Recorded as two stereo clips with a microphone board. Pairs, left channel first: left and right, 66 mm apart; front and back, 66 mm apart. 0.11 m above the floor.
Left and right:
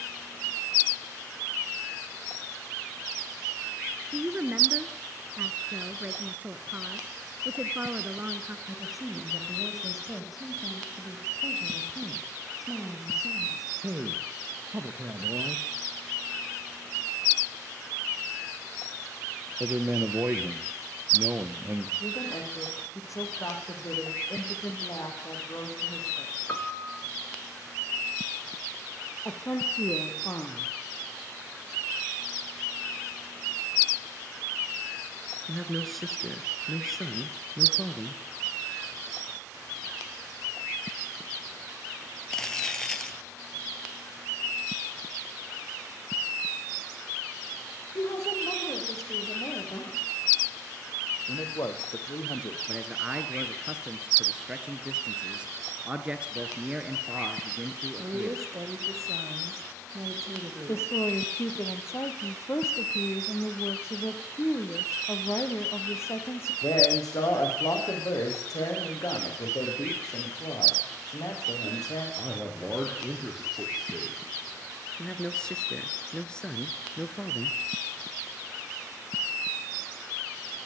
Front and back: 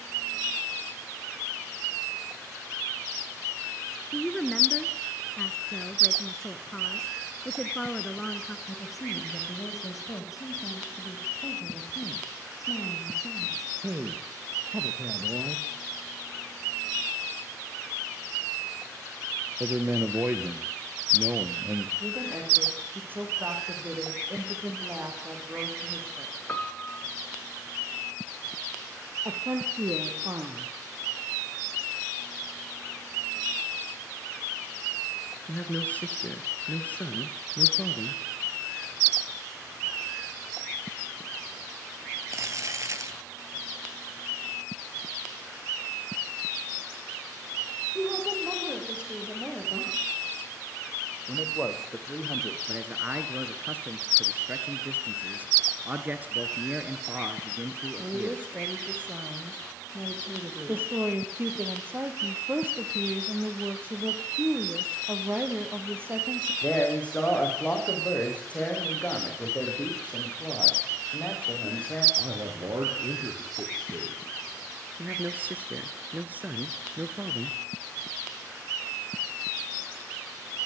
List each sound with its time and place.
4.1 s a woman speaking: 70° right, 1.2 m
8.7 s a woman speaking: straight ahead, 2.5 m
13.8 s a man speaking: 130° right, 2 m
19.6 s a man speaking: 135° right, 1.8 m
22.0 s a woman speaking: 125° left, 5.5 m
26.5 s a piano: 45° left, 1.4 m
29.2 s a woman speaking: 150° left, 3 m
35.5 s a man speaking: 5° left, 1.7 m
42.3 s crumpling: 165° left, 1.7 m
48.0 s a woman speaking: 110° left, 5 m
51.3 s a man speaking: 80° left, 3.5 m
52.7 s a man speaking: 150° right, 1.8 m
58.0 s a woman speaking: 115° right, 3 m
60.7 s a woman speaking: 130° left, 3 m
66.6 s a man speaking: 70° left, 7.5 m
72.2 s a man speaking: 175° right, 4.5 m
75.0 s a man speaking: 150° left, 1.3 m